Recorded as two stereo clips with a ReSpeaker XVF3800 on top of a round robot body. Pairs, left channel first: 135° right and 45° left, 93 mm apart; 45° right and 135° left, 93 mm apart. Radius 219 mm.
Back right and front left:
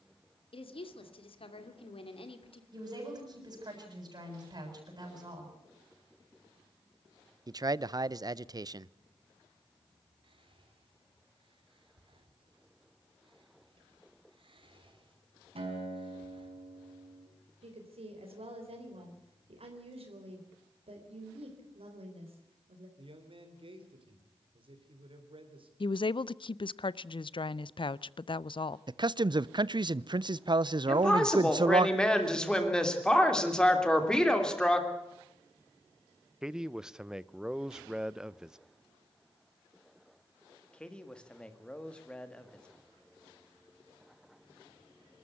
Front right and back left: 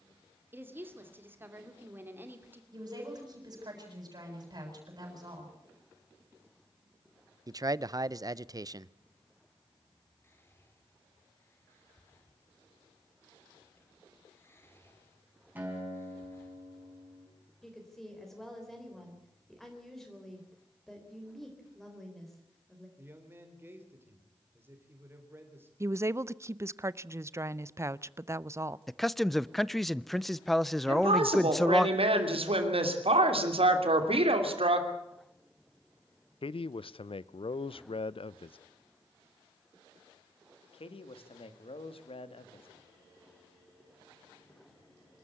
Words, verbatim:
It is useless to discover who can win in any particular... He was able to keep his cartridges dry in his pouch, but that was all. He tried to hide his agitation. He could see, as well as anyone, the unusually, but unique loveliness of the... The young man gazed at him, as if he would have read the... He was able to keep his cartridges dry in his pouch, but that was all. The customs of countries and princes' palaces are only good so long... for any man to swim this far since our torpedo struck. Katie was to make Rose Red a visit. Katie was to make Rose Red a visit.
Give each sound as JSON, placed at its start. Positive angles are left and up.
{"t": 0.5, "sound": "a woman speaking", "azimuth_deg": -155, "distance_m": 2.5}
{"t": 2.7, "sound": "a woman speaking", "azimuth_deg": 90, "distance_m": 7.5}
{"t": 7.5, "sound": "a man speaking", "azimuth_deg": 90, "distance_m": 0.7}
{"t": 10.2, "sound": "whispering", "azimuth_deg": 20, "distance_m": 4.5}
{"t": 15.6, "sound": "a guitar", "azimuth_deg": 65, "distance_m": 5.0}
{"t": 17.6, "sound": "a woman speaking", "azimuth_deg": 45, "distance_m": 4.0}
{"t": 23.0, "sound": "a man speaking", "azimuth_deg": 70, "distance_m": 4.0}
{"t": 25.8, "sound": "a woman speaking", "azimuth_deg": -165, "distance_m": 0.6}
{"t": 28.9, "sound": "a man speaking", "azimuth_deg": 45, "distance_m": 0.7}
{"t": 30.9, "sound": "a woman speaking", "azimuth_deg": 145, "distance_m": 3.0}
{"t": 36.4, "sound": "a man speaking", "azimuth_deg": -40, "distance_m": 0.6}
{"t": 40.7, "sound": "a man speaking", "azimuth_deg": -55, "distance_m": 1.7}